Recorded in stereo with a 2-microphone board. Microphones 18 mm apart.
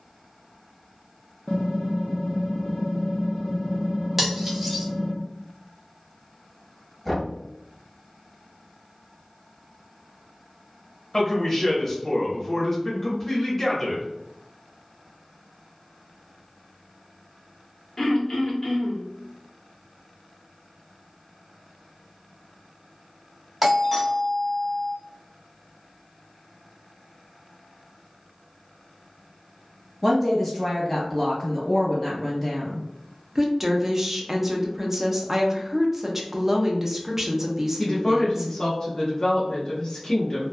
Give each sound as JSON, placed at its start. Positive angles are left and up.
{"t": 1.5, "sound": "typing on a keyboard", "side_deg": 65, "distance_m": 0.8}
{"t": 4.2, "sound": "cutlery clinking", "side_deg": 0, "distance_m": 0.7}
{"t": 7.0, "sound": "knocking", "side_deg": 15, "distance_m": 1.6}
{"t": 11.1, "sound": "a man speaking", "side_deg": 25, "distance_m": 0.9}
{"t": 18.0, "sound": "throat clearing", "side_deg": 40, "distance_m": 0.7}
{"t": 23.6, "sound": "a doorbell", "side_deg": -10, "distance_m": 0.6}
{"t": 30.0, "sound": "a woman speaking", "side_deg": -10, "distance_m": 0.8}
{"t": 33.4, "sound": "a woman speaking", "side_deg": -15, "distance_m": 0.6}
{"t": 37.8, "sound": "a woman speaking", "side_deg": 40, "distance_m": 0.7}